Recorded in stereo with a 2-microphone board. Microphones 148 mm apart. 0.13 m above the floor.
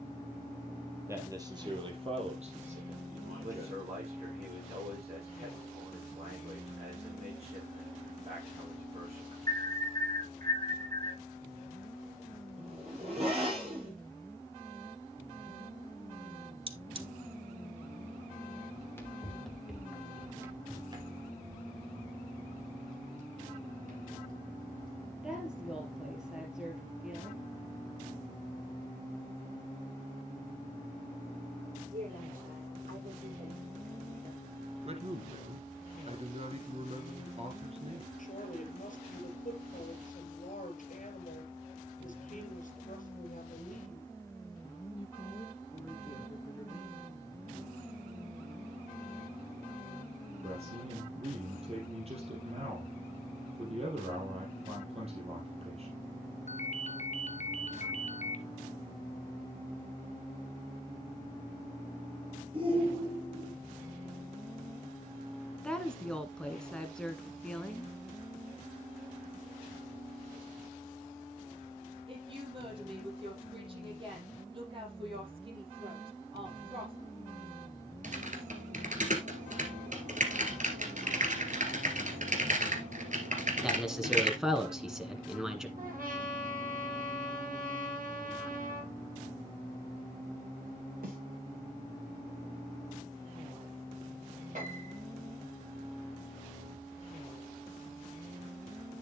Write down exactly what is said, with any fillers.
that necessarily follows Second Piedmont. With Sir Leicester, he was always as technical in his language as a midshipman backstones versatile. That was the old place, I observed Gil. But who, Gil? I do not even remember the author's name. Surely it must be the footprint of some large animal whose feet was thrusting on the lead. How will you call it, or the other bitter name? Dressing and reading take me just an hour. For the other hour, I can find plenty of occupation. That is the old place, I observed with feeling. If you murder me with your screeching again, look out for your skinny throat. I'll frost. That necessarily follows, he said, in my joke.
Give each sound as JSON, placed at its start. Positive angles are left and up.
{"t": 1.1, "sound": "a man speaking", "side_deg": -15, "distance_m": 3.0}
{"t": 3.4, "sound": "a man speaking", "side_deg": -45, "distance_m": 8.0}
{"t": 9.5, "sound": "an alarm", "side_deg": -65, "distance_m": 7.0}
{"t": 12.6, "sound": "a zipper", "side_deg": -40, "distance_m": 6.5}
{"t": 16.7, "sound": "cutlery clinking", "side_deg": -40, "distance_m": 1.0}
{"t": 18.7, "sound": "running footsteps", "side_deg": 20, "distance_m": 2.5}
{"t": 25.2, "sound": "a woman speaking", "side_deg": -5, "distance_m": 3.0}
{"t": 31.9, "sound": "a woman speaking", "side_deg": -65, "distance_m": 8.0}
{"t": 34.8, "sound": "a man speaking", "side_deg": -45, "distance_m": 2.0}
{"t": 38.2, "sound": "a woman speaking", "side_deg": 60, "distance_m": 3.5}
{"t": 44.6, "sound": "a woman speaking", "side_deg": 20, "distance_m": 1.6}
{"t": 50.4, "sound": "a man speaking", "side_deg": -45, "distance_m": 3.5}
{"t": 56.5, "sound": "a ringtone", "side_deg": 55, "distance_m": 1.0}
{"t": 62.5, "sound": "a shout", "side_deg": -40, "distance_m": 3.5}
{"t": 65.6, "sound": "a woman speaking", "side_deg": 5, "distance_m": 1.0}
{"t": 72.1, "sound": "a woman speaking", "side_deg": -35, "distance_m": 5.0}
{"t": 78.0, "sound": "typing on a keyboard", "side_deg": -55, "distance_m": 1.9}
{"t": 83.6, "sound": "a man speaking", "side_deg": -5, "distance_m": 1.4}
{"t": 85.8, "sound": "a trumpet", "side_deg": -70, "distance_m": 4.5}
{"t": 91.0, "sound": "a snare drum", "side_deg": -75, "distance_m": 3.5}
{"t": 94.5, "sound": "a piano", "side_deg": -55, "distance_m": 7.5}